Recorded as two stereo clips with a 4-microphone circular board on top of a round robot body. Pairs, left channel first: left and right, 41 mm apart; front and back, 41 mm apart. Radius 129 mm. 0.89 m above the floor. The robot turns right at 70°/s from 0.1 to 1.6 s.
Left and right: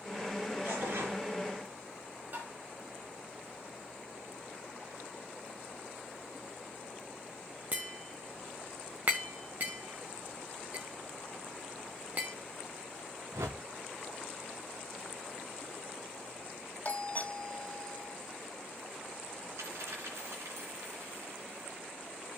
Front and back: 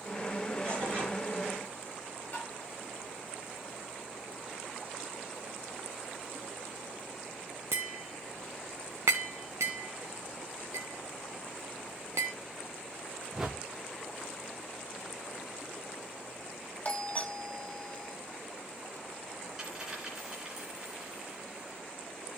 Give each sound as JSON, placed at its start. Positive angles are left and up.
{"t": 0.6, "sound": "tearing paper", "azimuth_deg": -145, "distance_m": 6.0}
{"t": 2.3, "sound": "tapping", "azimuth_deg": -55, "distance_m": 5.0}
{"t": 7.7, "sound": "tapping", "azimuth_deg": -150, "distance_m": 0.6}
{"t": 13.3, "sound": "a whoosh", "azimuth_deg": -100, "distance_m": 0.5}
{"t": 16.9, "sound": "a doorbell", "azimuth_deg": 45, "distance_m": 2.0}
{"t": 19.6, "sound": "a dropped coin", "azimuth_deg": -100, "distance_m": 3.0}